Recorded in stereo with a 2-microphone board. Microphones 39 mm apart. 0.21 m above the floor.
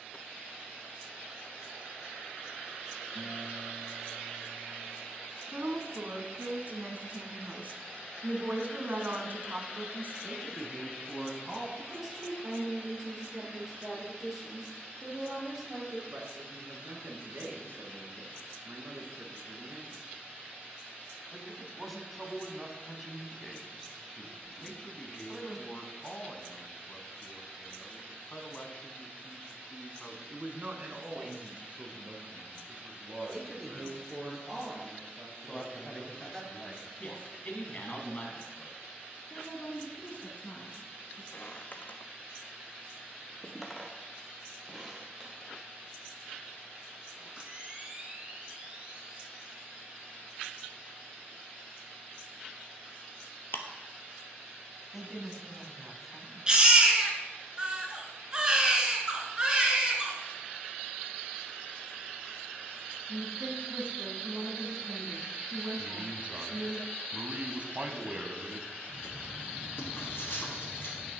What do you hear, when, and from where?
3.1 s a guitar: 45° right (ahead or behind), 2 m
5.5 s a woman speaking: 45° right (ahead or behind), 1.5 m
10.2 s a man speaking: 5° right (ahead or behind), 1.4 m
11.8 s a woman speaking: 10° right (ahead or behind), 3.5 m
16.1 s a man speaking: 65° right (ahead or behind), 2.5 m
21.3 s a man speaking: centre (ahead or behind), 1.6 m
24.6 s a man speaking: 25° left (ahead or behind), 1.3 m
30.3 s a man speaking: 40° right (ahead or behind), 1.6 m
33.3 s a man speaking: 5° right (ahead or behind), 3 m
35.5 s a man speaking: 15° left (ahead or behind), 1.2 m
37.0 s a man speaking: 35° left (ahead or behind), 2.0 m
39.3 s a woman speaking: 40° left (ahead or behind), 1.8 m
41.3 s footsteps: 35° left (ahead or behind), 1.5 m; by 47.3 s 15° right (ahead or behind), 5 m
47.4 s a camera shutter: 20° right (ahead or behind), 2.5 m
53.5 s ticking: 65° left (ahead or behind), 1.3 m
54.9 s a woman speaking: 5° right (ahead or behind), 1.7 m
56.5 s a baby crying: 20° right (ahead or behind), 1.8 m
63.1 s a woman speaking: 40° right (ahead or behind), 2.5 m
65.8 s a man speaking: 35° right (ahead or behind), 1.1 m
68.9 s writing: 60° left (ahead or behind), 4 m